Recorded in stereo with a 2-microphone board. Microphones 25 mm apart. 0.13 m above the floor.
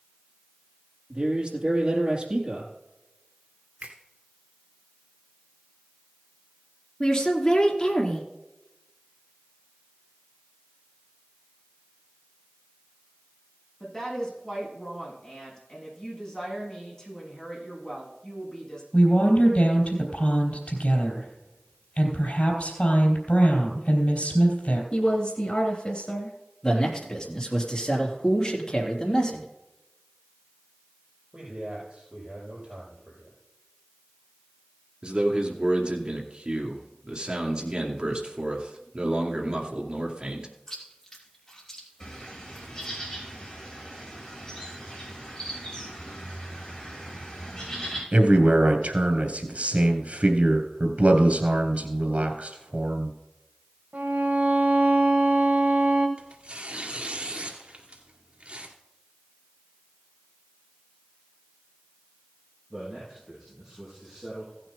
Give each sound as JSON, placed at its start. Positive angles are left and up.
{"t": 1.1, "sound": "a man speaking", "side_deg": -35, "distance_m": 3.5}
{"t": 3.8, "sound": "a finger snap", "side_deg": -50, "distance_m": 2.5}
{"t": 7.0, "sound": "a woman speaking", "side_deg": 35, "distance_m": 2.5}
{"t": 13.8, "sound": "a woman speaking", "side_deg": 25, "distance_m": 7.0}
{"t": 18.9, "sound": "a woman speaking", "side_deg": 60, "distance_m": 3.0}
{"t": 24.9, "sound": "a woman speaking", "side_deg": 45, "distance_m": 1.5}
{"t": 26.6, "sound": "a man speaking", "side_deg": 30, "distance_m": 3.0}
{"t": 31.3, "sound": "a man speaking", "side_deg": -40, "distance_m": 4.5}
{"t": 35.0, "sound": "a man speaking", "side_deg": -40, "distance_m": 2.5}
{"t": 40.7, "sound": "chewing", "side_deg": 15, "distance_m": 3.0}
{"t": 42.0, "sound": "a bird", "side_deg": 20, "distance_m": 6.5}
{"t": 48.1, "sound": "a man speaking", "side_deg": -60, "distance_m": 2.0}
{"t": 53.9, "sound": "a violin", "side_deg": -85, "distance_m": 2.0}
{"t": 56.2, "sound": "tearing paper", "side_deg": -50, "distance_m": 1.9}
{"t": 62.7, "sound": "a man speaking", "side_deg": -5, "distance_m": 6.0}